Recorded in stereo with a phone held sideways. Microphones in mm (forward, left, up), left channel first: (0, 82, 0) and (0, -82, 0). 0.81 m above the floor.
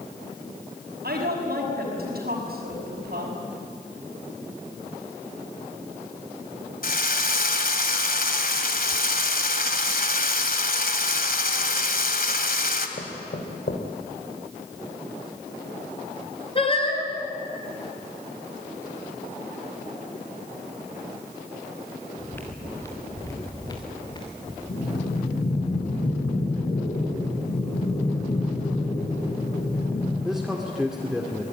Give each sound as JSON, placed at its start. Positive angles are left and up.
{"t": 1.0, "sound": "a woman speaking", "side_deg": -80, "distance_m": 5.0}
{"t": 6.8, "sound": "a drill", "side_deg": 60, "distance_m": 1.9}
{"t": 13.0, "sound": "knocking", "side_deg": 75, "distance_m": 2.5}
{"t": 16.6, "sound": "singing", "side_deg": 35, "distance_m": 5.0}
{"t": 22.2, "sound": "footsteps", "side_deg": 10, "distance_m": 4.0}
{"t": 24.7, "sound": "breathing", "side_deg": 70, "distance_m": 7.5}
{"t": 30.2, "sound": "a man speaking", "side_deg": -5, "distance_m": 2.0}